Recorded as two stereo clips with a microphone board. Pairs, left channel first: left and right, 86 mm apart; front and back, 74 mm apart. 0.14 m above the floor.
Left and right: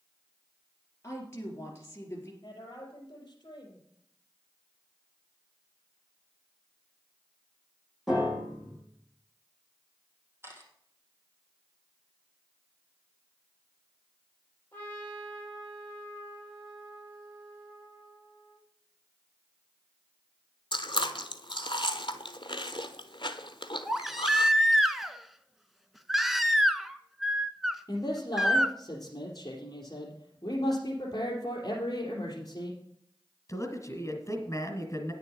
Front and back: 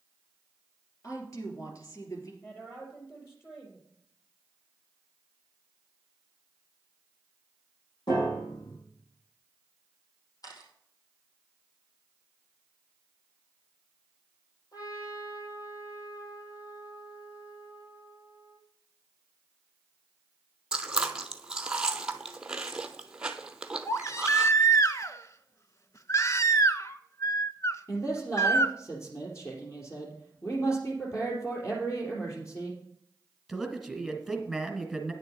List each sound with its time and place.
1.0 s a woman speaking: 35° left, 3 m
2.4 s a woman speaking: 55° left, 4 m
8.1 s a piano: 5° right, 7 m
10.4 s a camera shutter: 35° right, 2.5 m
14.7 s a trumpet: 20° left, 5.5 m
20.7 s chewing: 100° left, 0.7 m
23.9 s a baby crying: 5° right, 0.6 m
27.9 s a man speaking: 50° left, 3 m
33.5 s a man speaking: 90° left, 2 m